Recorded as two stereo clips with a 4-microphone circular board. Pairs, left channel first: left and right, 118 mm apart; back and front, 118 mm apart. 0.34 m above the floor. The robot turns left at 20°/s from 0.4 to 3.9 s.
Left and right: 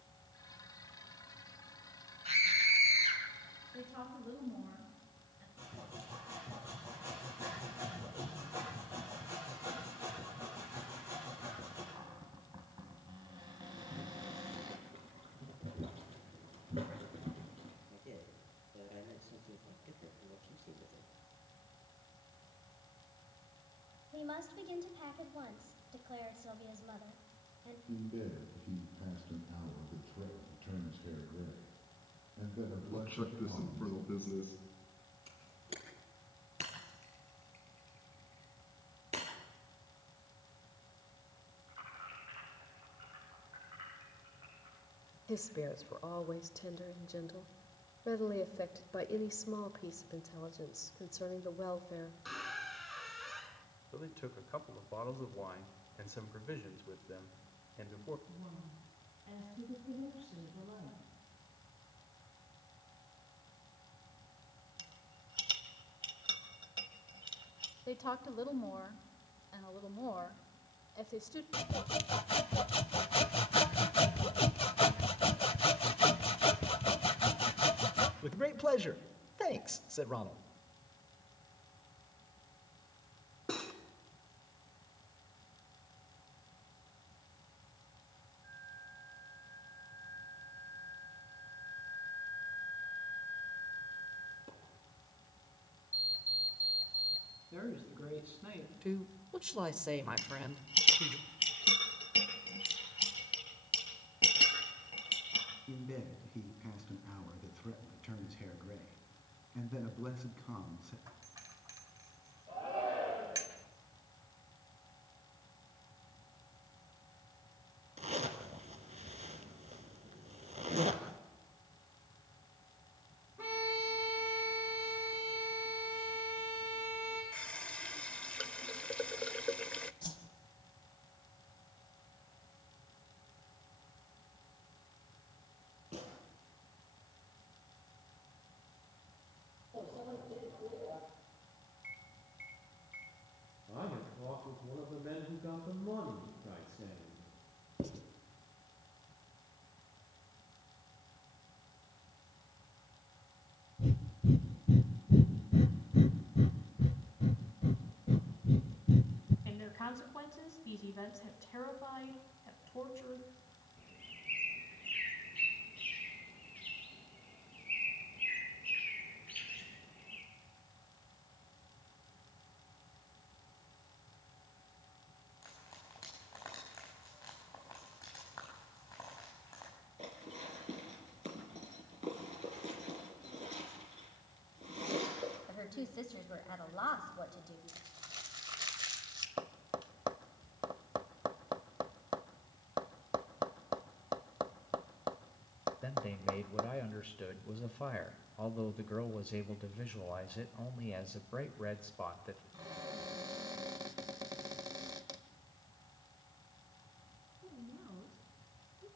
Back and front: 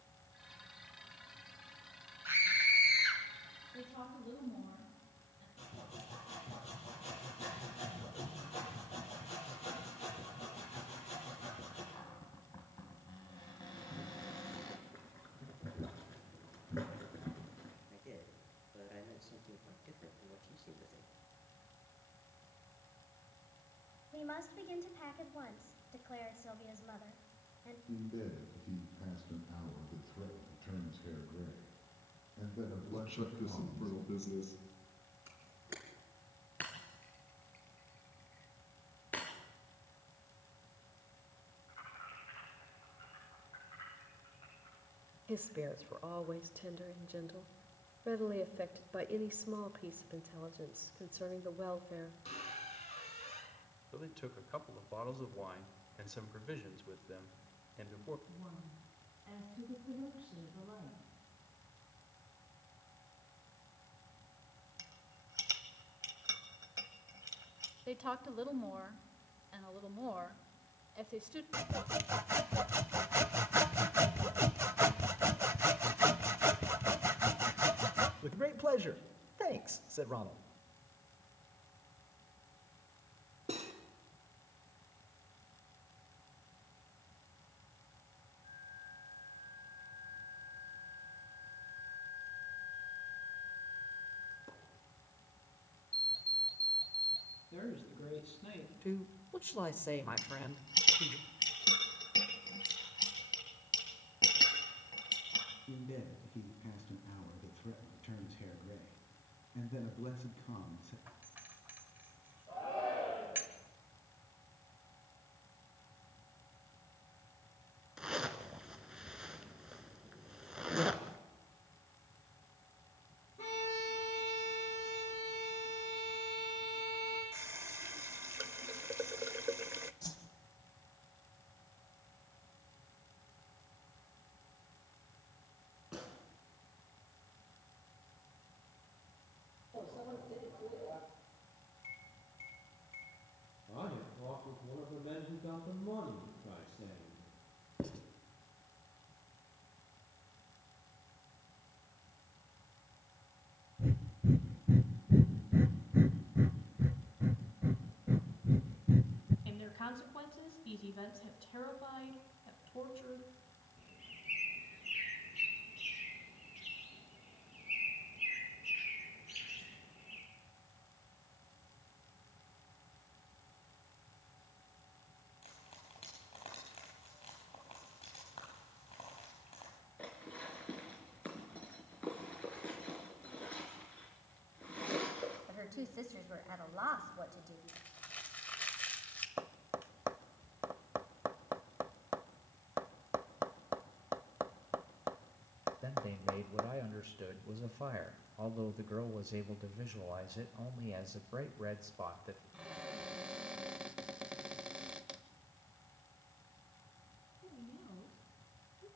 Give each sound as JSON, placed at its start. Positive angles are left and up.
{"t": 2.2, "sound": "a scream", "azimuth_deg": -70, "distance_m": 4.5}
{"t": 3.7, "sound": "a woman speaking", "azimuth_deg": -155, "distance_m": 6.0}
{"t": 5.6, "sound": "sawing", "azimuth_deg": -160, "distance_m": 8.0}
{"t": 11.9, "sound": "a cupboard door", "azimuth_deg": -135, "distance_m": 3.0}
{"t": 13.8, "sound": "boiling", "azimuth_deg": -115, "distance_m": 3.5}
{"t": 17.9, "sound": "a man speaking", "azimuth_deg": -90, "distance_m": 5.5}
{"t": 24.1, "sound": "a woman speaking", "azimuth_deg": -115, "distance_m": 1.9}
{"t": 27.9, "sound": "a man speaking", "azimuth_deg": -130, "distance_m": 7.0}
{"t": 32.9, "sound": "a man speaking", "azimuth_deg": 165, "distance_m": 3.5}
{"t": 35.3, "sound": "a camera shutter", "azimuth_deg": -70, "distance_m": 3.5}
{"t": 36.6, "sound": "breaking glass", "azimuth_deg": -105, "distance_m": 3.0}
{"t": 41.7, "sound": "keys jangling", "azimuth_deg": -140, "distance_m": 10.0}
{"t": 45.3, "sound": "a woman speaking", "azimuth_deg": 60, "distance_m": 1.0}
{"t": 52.2, "sound": "a squeak", "azimuth_deg": 180, "distance_m": 1.1}
{"t": 53.9, "sound": "a man speaking", "azimuth_deg": 100, "distance_m": 1.4}
{"t": 58.3, "sound": "a woman speaking", "azimuth_deg": -80, "distance_m": 3.5}
{"t": 64.8, "sound": "a rattle", "azimuth_deg": -55, "distance_m": 1.2}
{"t": 67.9, "sound": "a woman speaking", "azimuth_deg": 70, "distance_m": 1.0}
{"t": 71.5, "sound": "sawing", "azimuth_deg": 65, "distance_m": 0.6}
{"t": 78.2, "sound": "a man speaking", "azimuth_deg": 10, "distance_m": 0.9}
{"t": 83.5, "sound": "cutlery clinking", "azimuth_deg": 5, "distance_m": 1.8}
{"t": 88.4, "sound": "a flute", "azimuth_deg": 160, "distance_m": 2.0}
{"t": 94.5, "sound": "a splash", "azimuth_deg": -60, "distance_m": 3.5}
{"t": 95.9, "sound": "an alarm clock", "azimuth_deg": 155, "distance_m": 2.5}
{"t": 97.5, "sound": "a man speaking", "azimuth_deg": -165, "distance_m": 4.0}
{"t": 98.8, "sound": "a woman speaking", "azimuth_deg": -155, "distance_m": 0.9}
{"t": 100.2, "sound": "a rattle", "azimuth_deg": 130, "distance_m": 3.0}
{"t": 105.7, "sound": "a man speaking", "azimuth_deg": -175, "distance_m": 3.0}
{"t": 111.1, "sound": "a doorbell", "azimuth_deg": -60, "distance_m": 1.5}
{"t": 112.5, "sound": "a shout", "azimuth_deg": -130, "distance_m": 6.5}
{"t": 118.0, "sound": "a zipper", "azimuth_deg": -85, "distance_m": 1.4}
{"t": 123.4, "sound": "a violin", "azimuth_deg": -165, "distance_m": 9.5}
{"t": 127.3, "sound": "a running tap", "azimuth_deg": 25, "distance_m": 0.6}
{"t": 130.0, "sound": "a whoosh", "azimuth_deg": 130, "distance_m": 1.5}
{"t": 135.9, "sound": "a gunshot", "azimuth_deg": -85, "distance_m": 5.0}
{"t": 139.7, "sound": "a microwave", "azimuth_deg": -130, "distance_m": 9.0}
{"t": 141.8, "sound": "a microwave", "azimuth_deg": -165, "distance_m": 2.5}
{"t": 143.7, "sound": "a man speaking", "azimuth_deg": -155, "distance_m": 4.0}
{"t": 147.8, "sound": "writing", "azimuth_deg": -100, "distance_m": 0.9}
{"t": 153.8, "sound": "breathing", "azimuth_deg": 70, "distance_m": 0.8}
{"t": 159.4, "sound": "a woman speaking", "azimuth_deg": 150, "distance_m": 2.5}
{"t": 163.8, "sound": "a bird", "azimuth_deg": 165, "distance_m": 4.5}
{"t": 169.6, "sound": "a whoosh", "azimuth_deg": -105, "distance_m": 9.5}
{"t": 175.4, "sound": "frying", "azimuth_deg": 155, "distance_m": 6.0}
{"t": 180.0, "sound": "dishes clattering", "azimuth_deg": -105, "distance_m": 4.0}
{"t": 185.5, "sound": "a woman speaking", "azimuth_deg": 50, "distance_m": 2.0}
{"t": 187.7, "sound": "crumpling", "azimuth_deg": -110, "distance_m": 1.3}
{"t": 189.4, "sound": "tapping", "azimuth_deg": -60, "distance_m": 0.6}
{"t": 195.8, "sound": "a man speaking", "azimuth_deg": 20, "distance_m": 1.0}
{"t": 202.5, "sound": "a cupboard door", "azimuth_deg": -75, "distance_m": 1.1}
{"t": 207.4, "sound": "a woman speaking", "azimuth_deg": -150, "distance_m": 3.5}